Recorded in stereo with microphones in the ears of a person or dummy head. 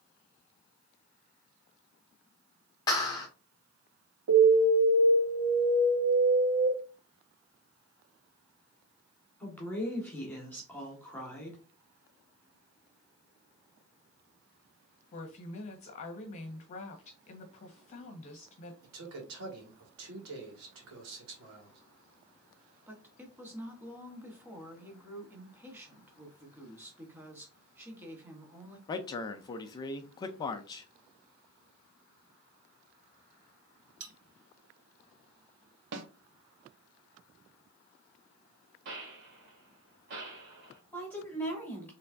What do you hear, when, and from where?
2.9 s a clap: 25° left (ahead or behind), 1.1 m
4.3 s an alarm: 80° right, 2 m
9.4 s a woman speaking: 15° left (ahead or behind), 1.5 m
15.1 s a woman speaking: 45° left (ahead or behind), 1.2 m
18.8 s a man speaking: 70° right (ahead or behind), 2 m
22.9 s a woman speaking: 5° right (ahead or behind), 1.2 m
28.9 s a man speaking: 25° left (ahead or behind), 0.5 m
34.0 s a bell: 50° right (ahead or behind), 2.5 m
35.9 s a snare drum: 70° right (ahead or behind), 0.9 m
38.9 s a gunshot: 55° right (ahead or behind), 2.0 m
40.9 s a woman speaking: 15° left (ahead or behind), 2 m